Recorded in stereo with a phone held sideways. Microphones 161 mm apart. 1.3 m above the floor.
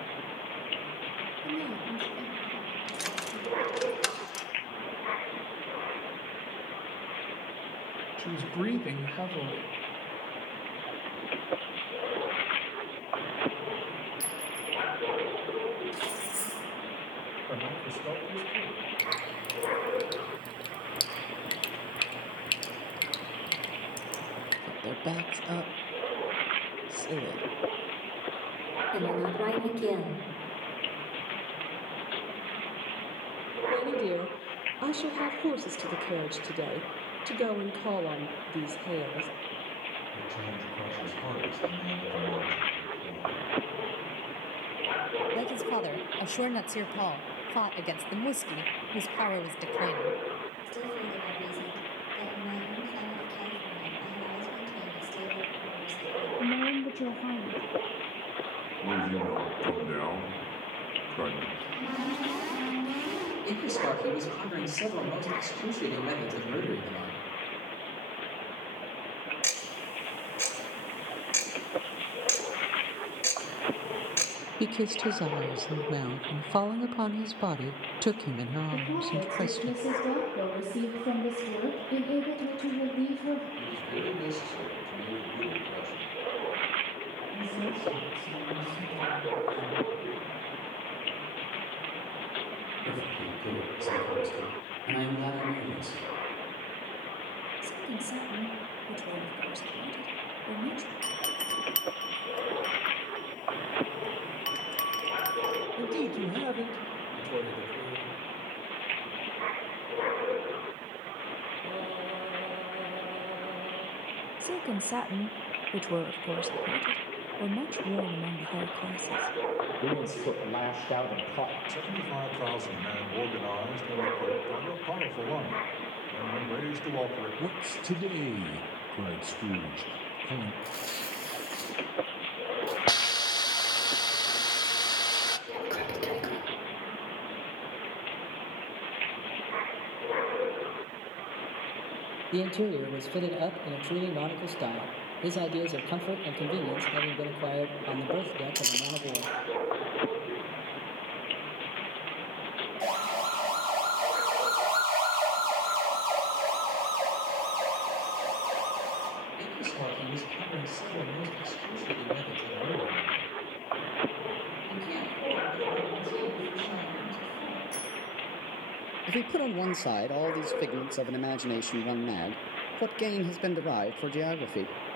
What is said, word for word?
She was breathing heavily. Put their backs up. Sit. And then not right again. Granny dear, I shall have horses to the carriage today, to go and call on these Hales. The trying to crush his heart is the man of the Like his father, Ashur Natsir Paul fought against the Muski, whose power was declining. Still further I reasoned that in my own planet of California, I had always maintained a stable order. Knowing that you're harmed. Will you not come down? Cried In his heart, he was pondering several most excruciating methods of murdering the man. He kissed his eyes and mouth, and falling upon his body, took him in her arms and pressed him. Missus Dockville received from this work enabled her to relieve her. It is very necessary to move the impression. Perfectly good, said Forrester, and I am glad I knew this. Something certain, which will of course avoided, or mutual. Indeed, you haven't, retorted the fool. Uh... Silk and satin, which were of course avoided, were much worn among the higher classes. Women's foot lashed out and caught. Seventy-five thousand men organized and equipped under a powerful army, and when raised to offer it. What's today? Cried Scrooge. Come. The interior was fitted up in a truly nautical style, his ideas of comfort and convenience having been acquired on the berth deck of a man of war. In his heart, he was covering several most excruciating methods of murder. You can't hold the for shining to fall. If we put on one side all these figments of an imagination run mad, what gain has been derived for geography?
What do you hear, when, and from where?
1.4 s a woman speaking: 50° right (ahead or behind), 1.2 m; by 3.9 s 45° left (ahead or behind), 3 m
2.9 s keys jangling: 5° right (ahead or behind), 0.7 m
8.2 s a woman speaking: 10° left (ahead or behind), 1.7 m
14.2 s a clink: 55° left (ahead or behind), 3 m
15.9 s keys jangling: 15° left (ahead or behind), 5 m
17.5 s a man speaking: 10° right (ahead or behind), 2.5 m
19.0 s dripping: 30° left (ahead or behind), 0.8 m
24.7 s a woman speaking: 25° right (ahead or behind), 0.6 m
28.9 s a woman speaking: 10° right (ahead or behind), 4 m
33.7 s a woman speaking: 35° right (ahead or behind), 1.2 m
40.1 s a man speaking: 85° left, 7 m
45.3 s a woman speaking: 50° left (ahead or behind), 0.6 m
50.7 s a woman speaking: 70° left (ahead or behind), 4 m
56.4 s a woman speaking: 45° left (ahead or behind), 0.5 m
58.8 s a man speaking: 15° left (ahead or behind), 2 m
61.6 s a cupboard door: centre (ahead or behind), 4 m
63.4 s a man speaking: 20° left (ahead or behind), 4 m
69.4 s ticking: 15° left (ahead or behind), 2.5 m
74.6 s a woman speaking: 30° right (ahead or behind), 0.7 m
78.7 s a woman speaking: 85° left, 2.5 m
83.6 s a man speaking: 80° left, 5 m
87.3 s a woman speaking: 80° left, 8.5 m
92.8 s a man speaking: 80° left, 4.5 m
97.6 s a woman speaking: 80° right, 2 m
101.0 s a doorbell: 55° left (ahead or behind), 0.5 m
105.8 s a man speaking: 25° right (ahead or behind), 1.8 m
111.6 s singing: 45° right (ahead or behind), 2.5 m
114.4 s a woman speaking: 10° right (ahead or behind), 0.5 m
119.8 s a man speaking: 45° left (ahead or behind), 1.3 m
121.7 s a man speaking: centre (ahead or behind), 2.5 m
127.4 s a man speaking: 30° right (ahead or behind), 0.9 m
130.6 s tearing paper: 65° left (ahead or behind), 2.5 m
132.9 s a hiss: 25° left (ahead or behind), 0.5 m
135.5 s whispering: 65° left (ahead or behind), 3 m
142.3 s a man speaking: 35° right (ahead or behind), 1.2 m
148.6 s a rattle: 60° right (ahead or behind), 0.9 m
152.8 s a siren: 60° left (ahead or behind), 6.5 m; by 159.1 s 85° left, 7.5 m
159.4 s a man speaking: 60° left (ahead or behind), 4.5 m
164.7 s a woman speaking: 70° left (ahead or behind), 9 m
167.7 s a bicycle bell: 85° left, 9.5 m
169.1 s a man speaking: 60° left (ahead or behind), 0.5 m